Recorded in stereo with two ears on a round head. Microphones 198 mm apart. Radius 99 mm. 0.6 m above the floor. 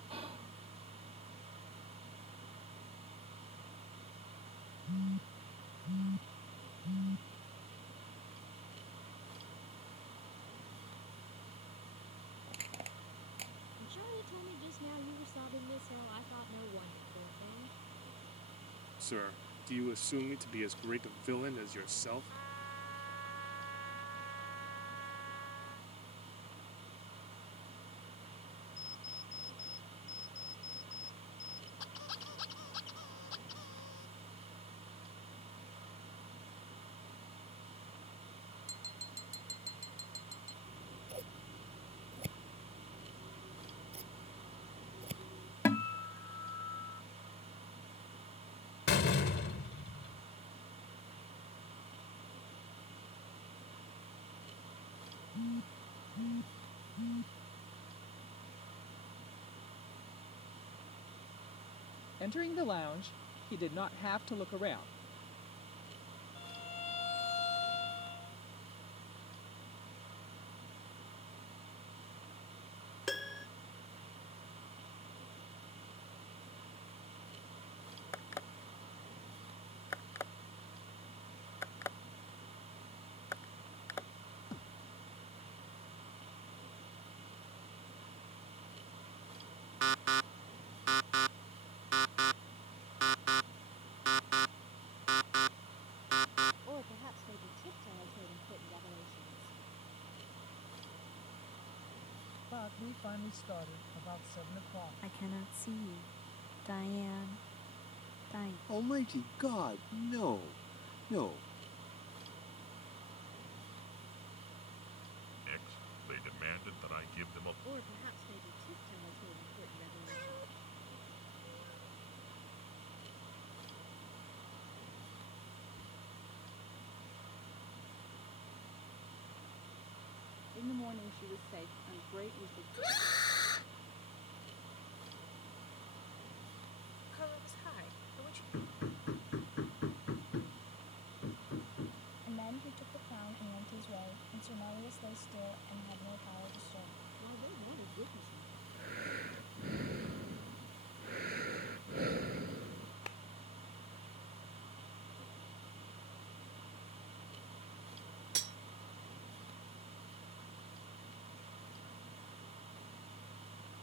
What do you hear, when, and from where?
0.1 s whispering: 25° right (ahead or behind)
4.9 s a phone buzzing: 80° right
12.5 s crushing: 25° right (ahead or behind)
13.8 s a woman speaking: 60° right (ahead or behind)
19.0 s a man speaking: 40° right (ahead or behind)
22.3 s a trumpet: 65° right (ahead or behind)
28.8 s an alarm clock: 15° left (ahead or behind)
31.8 s a squeak: 85° left
38.7 s tapping: 15° right (ahead or behind)
40.6 s scissors: 30° right (ahead or behind)
45.6 s a guitar: 10° left (ahead or behind)
48.9 s a door slam: 45° left (ahead or behind)
55.3 s a phone buzzing: 70° left (ahead or behind)
62.2 s a woman speaking: 20° left (ahead or behind)
66.3 s a violin: 30° left (ahead or behind)
73.1 s a piano: centre (ahead or behind)
78.1 s an alarm clock: 10° left (ahead or behind)
84.5 s a thud: 15° left (ahead or behind)
89.8 s an alarm: 55° right (ahead or behind)
96.7 s a woman speaking: 20° right (ahead or behind)
102.5 s a woman speaking: 20° left (ahead or behind)
105.0 s a woman speaking: 10° left (ahead or behind)
108.7 s a man speaking: 20° left (ahead or behind)
115.5 s a man speaking: 70° right (ahead or behind)
117.6 s a woman speaking: 35° right (ahead or behind)
120.1 s a cat meowing: 40° right (ahead or behind)
125.8 s a cupboard door: 55° right (ahead or behind)
130.6 s a woman speaking: 15° right (ahead or behind)
132.7 s a scream: 20° left (ahead or behind)
137.1 s a woman speaking: 50° left (ahead or behind)
138.5 s hammering: 50° left (ahead or behind)
142.3 s a woman speaking: 30° left (ahead or behind)
147.2 s a man speaking: 60° right (ahead or behind)
148.5 s breathing: 45° right (ahead or behind)
153.1 s a clap: 35° left (ahead or behind)
158.3 s cutlery clinking: 50° right (ahead or behind)